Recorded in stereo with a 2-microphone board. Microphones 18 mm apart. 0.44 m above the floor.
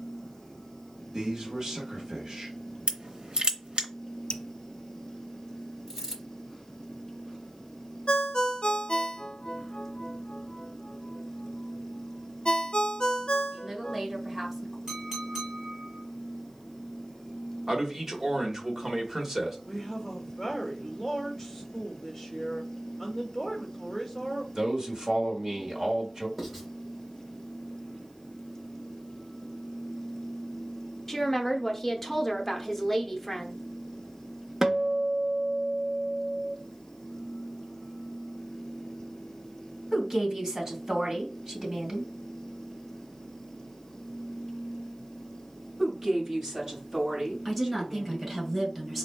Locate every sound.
1.1 s a man speaking: 30° right (ahead or behind), 1.0 m
2.9 s crushing: 70° right (ahead or behind), 0.8 m
4.3 s dripping: 70° left (ahead or behind), 0.7 m
5.9 s a dropped coin: 25° right (ahead or behind), 3 m
8.1 s a ringtone: 65° left (ahead or behind), 0.5 m
13.5 s a woman speaking: centre (ahead or behind), 1.9 m
14.9 s a clink: 30° right (ahead or behind), 2 m
17.7 s a man speaking: 15° right (ahead or behind), 1.4 m
19.7 s a woman speaking: centre (ahead or behind), 1.2 m
24.6 s a man speaking: 35° right (ahead or behind), 1.3 m
26.4 s writing: centre (ahead or behind), 1.8 m
31.1 s a woman speaking: 15° left (ahead or behind), 0.8 m
34.6 s a guitar: 20° right (ahead or behind), 0.8 m
39.9 s a woman speaking: 30° right (ahead or behind), 3 m
45.8 s a woman speaking: 25° right (ahead or behind), 3 m
47.5 s a woman speaking: centre (ahead or behind), 2.5 m